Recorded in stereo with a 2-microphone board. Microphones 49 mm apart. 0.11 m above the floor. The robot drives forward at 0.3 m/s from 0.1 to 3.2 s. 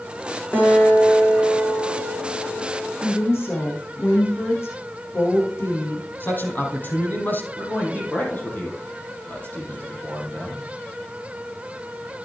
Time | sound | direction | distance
0.5 | a guitar | 30° left (ahead or behind) | 5.5 m
3.0 | a woman speaking | 55° left (ahead or behind) | 7 m
6.2 | a man speaking | 45° left (ahead or behind) | 3.5 m
7.6 | a man speaking | 35° left (ahead or behind) | 4.5 m